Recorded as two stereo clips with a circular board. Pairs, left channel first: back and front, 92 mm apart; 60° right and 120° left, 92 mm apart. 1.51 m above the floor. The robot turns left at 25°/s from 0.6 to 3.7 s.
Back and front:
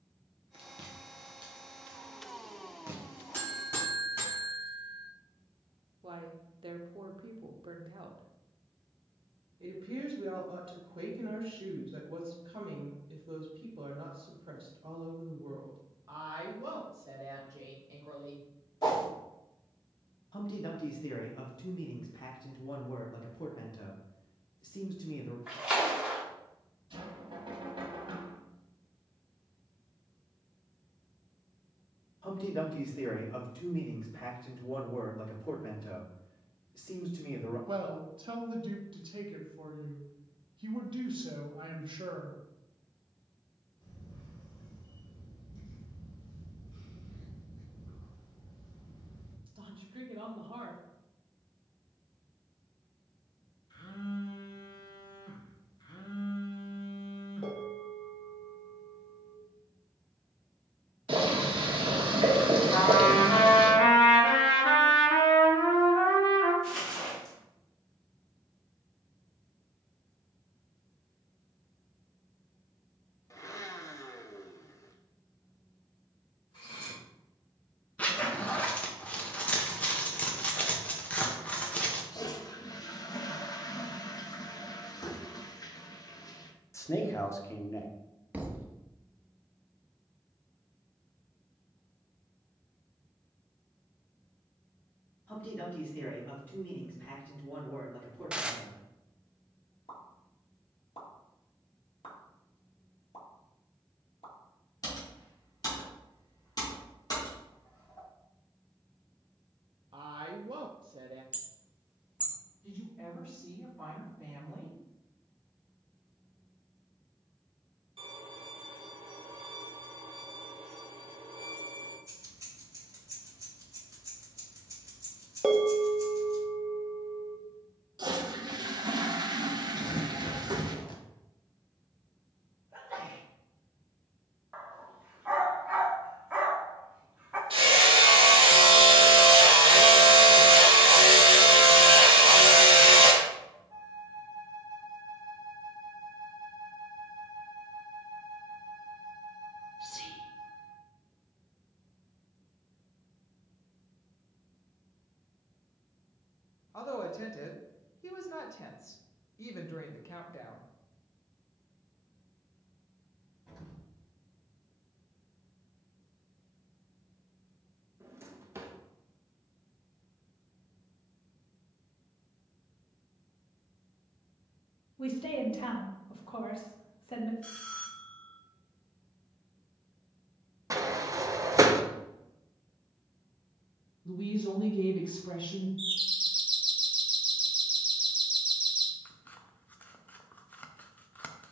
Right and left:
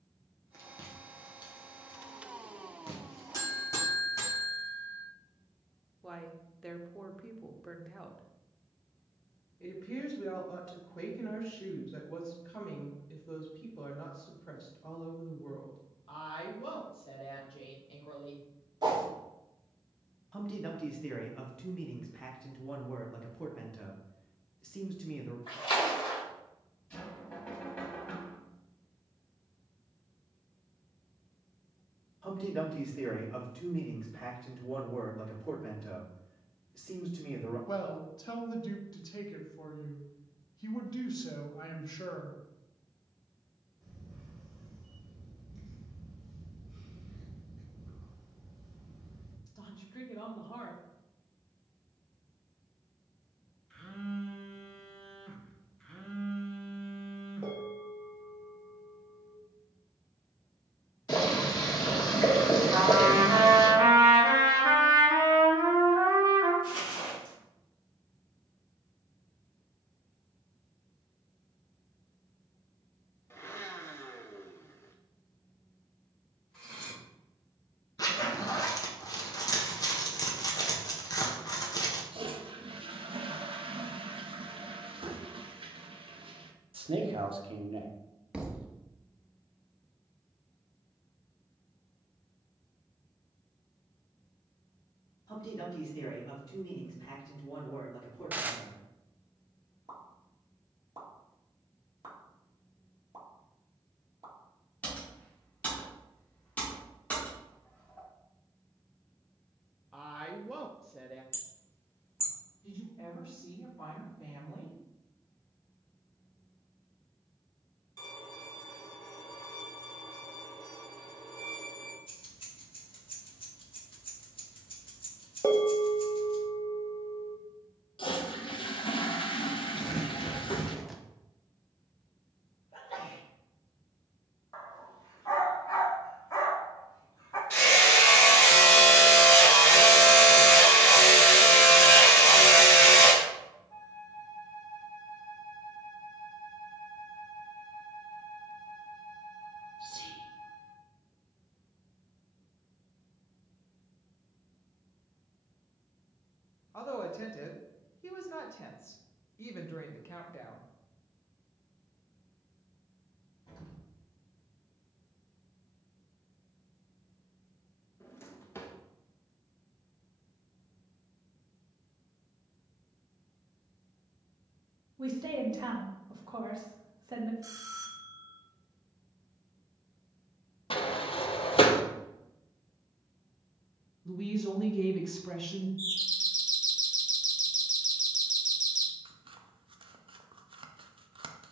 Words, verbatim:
Why, they're poor people burnt out. It appears we all ought to quake in our shoes at what's coming if those people are not suppressed all over the world. I won't, said Aunt Jane angrily. Humpty Dumpty's theory of two meanings packed into one word like a portmanteau seems to me the... Humpty Dumpty's theory of two meanings packed into one word like a portmanteau seems to me the... Well, tell the Duke to take it for you. He would do so, I am sure. Staunch cricket on the hearth. Snake House came next. Humpty Dumpty's theory of two meanings packed into one word like a portmanteau. I won't, said Aunt. Did you ever see a finer family? Although attentive, he was not tense, even during the countdown. We stay in town, of course, said Mc... Louise only gave expression...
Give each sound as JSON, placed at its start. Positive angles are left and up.
{"t": 0.5, "sound": "chewing", "azimuth_deg": -5, "distance_m": 1.5}
{"t": 3.3, "sound": "a buzzer", "azimuth_deg": -105, "distance_m": 3.0}
{"t": 6.0, "sound": "a woman speaking", "azimuth_deg": 25, "distance_m": 0.8}
{"t": 9.6, "sound": "a woman speaking", "azimuth_deg": -10, "distance_m": 1.5}
{"t": 16.1, "sound": "a woman speaking", "azimuth_deg": -50, "distance_m": 1.9}
{"t": 18.8, "sound": "a whoosh", "azimuth_deg": 150, "distance_m": 1.9}
{"t": 20.3, "sound": "a man speaking", "azimuth_deg": -140, "distance_m": 1.0}
{"t": 25.5, "sound": "a splash", "azimuth_deg": -75, "distance_m": 2.0}
{"t": 26.9, "sound": "knocking", "azimuth_deg": 10, "distance_m": 1.5}
{"t": 32.2, "sound": "a man speaking", "azimuth_deg": -145, "distance_m": 3.5}
{"t": 37.7, "sound": "a man speaking", "azimuth_deg": -20, "distance_m": 1.1}
{"t": 43.8, "sound": "a camera shutter", "azimuth_deg": -150, "distance_m": 2.0}
{"t": 49.5, "sound": "a woman speaking", "azimuth_deg": -15, "distance_m": 1.4}
{"t": 53.7, "sound": "a phone buzzing", "azimuth_deg": -140, "distance_m": 0.9}
{"t": 57.4, "sound": "a bell", "azimuth_deg": -170, "distance_m": 2.0}
{"t": 61.1, "sound": "boiling", "azimuth_deg": -15, "distance_m": 1.4}
{"t": 62.7, "sound": "a trumpet", "azimuth_deg": 165, "distance_m": 2.0}
{"t": 66.6, "sound": "crumpling", "azimuth_deg": -95, "distance_m": 2.5}
{"t": 73.3, "sound": "a blender", "azimuth_deg": -120, "distance_m": 0.7}
{"t": 76.5, "sound": "cutlery clinking", "azimuth_deg": -145, "distance_m": 3.5}
{"t": 78.0, "sound": "a zipper", "azimuth_deg": -105, "distance_m": 1.1}
{"t": 82.1, "sound": "a toilet flushing", "azimuth_deg": 135, "distance_m": 0.7}
{"t": 86.7, "sound": "a man speaking", "azimuth_deg": 125, "distance_m": 1.0}
{"t": 88.3, "sound": "a thud", "azimuth_deg": 50, "distance_m": 0.8}
{"t": 95.3, "sound": "a man speaking", "azimuth_deg": -105, "distance_m": 3.5}
{"t": 98.3, "sound": "dishes clattering", "azimuth_deg": 70, "distance_m": 0.5}
{"t": 99.9, "sound": "a pop", "azimuth_deg": 165, "distance_m": 1.9}
{"t": 104.8, "sound": "typing on a keyboard", "azimuth_deg": -135, "distance_m": 2.5}
{"t": 109.9, "sound": "a woman speaking", "azimuth_deg": 30, "distance_m": 0.5}
{"t": 111.3, "sound": "hammering", "azimuth_deg": -55, "distance_m": 0.8}
{"t": 112.6, "sound": "a woman speaking", "azimuth_deg": -90, "distance_m": 2.5}
{"t": 118.0, "sound": "a violin", "azimuth_deg": -10, "distance_m": 1.7}
{"t": 122.1, "sound": "keys jangling", "azimuth_deg": -50, "distance_m": 1.7}
{"t": 125.4, "sound": "a bell", "azimuth_deg": -70, "distance_m": 0.9}
{"t": 128.0, "sound": "a toilet flushing", "azimuth_deg": -40, "distance_m": 0.7}
{"t": 129.8, "sound": "tearing paper", "azimuth_deg": -150, "distance_m": 0.7}
{"t": 132.7, "sound": "a sneeze", "azimuth_deg": -70, "distance_m": 2.0}
{"t": 134.5, "sound": "a dog barking", "azimuth_deg": -65, "distance_m": 1.2}
{"t": 137.5, "sound": "hammering", "azimuth_deg": 5, "distance_m": 1.4}
{"t": 143.7, "sound": "a flute", "azimuth_deg": -45, "distance_m": 2.0}
{"t": 149.8, "sound": "whispering", "azimuth_deg": 90, "distance_m": 0.9}
{"t": 156.7, "sound": "a woman speaking", "azimuth_deg": -120, "distance_m": 1.0}
{"t": 163.5, "sound": "an explosion", "azimuth_deg": -90, "distance_m": 2.5}
{"t": 168.0, "sound": "a drawer", "azimuth_deg": -25, "distance_m": 0.7}
{"t": 175.0, "sound": "a woman speaking", "azimuth_deg": 160, "distance_m": 1.4}
{"t": 177.4, "sound": "a bell", "azimuth_deg": 110, "distance_m": 0.8}
{"t": 180.7, "sound": "a sliding door", "azimuth_deg": -50, "distance_m": 0.5}
{"t": 184.1, "sound": "a woman speaking", "azimuth_deg": -145, "distance_m": 1.1}
{"t": 185.8, "sound": "a doorbell", "azimuth_deg": -5, "distance_m": 1.1}
{"t": 189.1, "sound": "scissors", "azimuth_deg": 110, "distance_m": 0.5}